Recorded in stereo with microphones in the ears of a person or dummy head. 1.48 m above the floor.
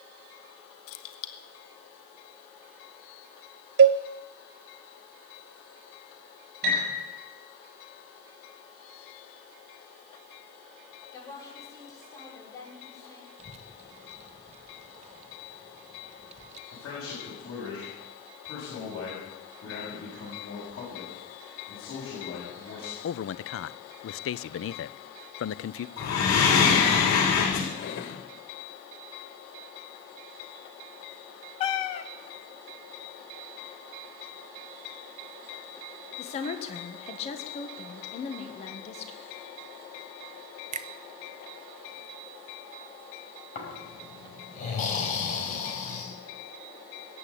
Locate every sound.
0.9 s keys jangling: 70° left (ahead or behind), 1.3 m
3.8 s a cowbell: 55° right (ahead or behind), 0.6 m
6.6 s a piano: 55° right (ahead or behind), 6 m
11.1 s a woman speaking: 20° left (ahead or behind), 6 m
13.4 s a child speaking: 40° right (ahead or behind), 1.0 m
16.7 s a man speaking: 75° left (ahead or behind), 7.5 m
23.0 s a man speaking: 65° left (ahead or behind), 0.6 m
26.0 s breathing: 65° left (ahead or behind), 4.5 m
27.7 s a drawer: 50° left (ahead or behind), 1.8 m
31.6 s a cat meowing: 30° left (ahead or behind), 0.9 m
36.2 s a woman speaking: 40° left (ahead or behind), 1.4 m
40.7 s a finger snap: 40° right (ahead or behind), 0.5 m
43.5 s snoring: 45° left (ahead or behind), 5.5 m